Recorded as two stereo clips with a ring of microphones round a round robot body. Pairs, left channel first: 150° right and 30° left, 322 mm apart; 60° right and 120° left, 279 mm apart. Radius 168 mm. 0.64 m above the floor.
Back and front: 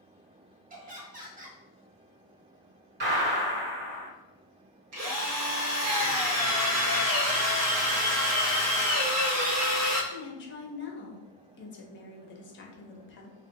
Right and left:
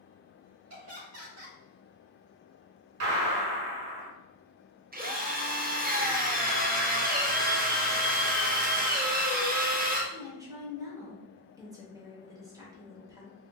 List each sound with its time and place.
0.7 s laughter: 95° left, 1.2 m
3.0 s a gunshot: 90° left, 1.1 m
4.9 s a drill: 65° left, 0.9 m
10.1 s a woman speaking: 170° right, 0.8 m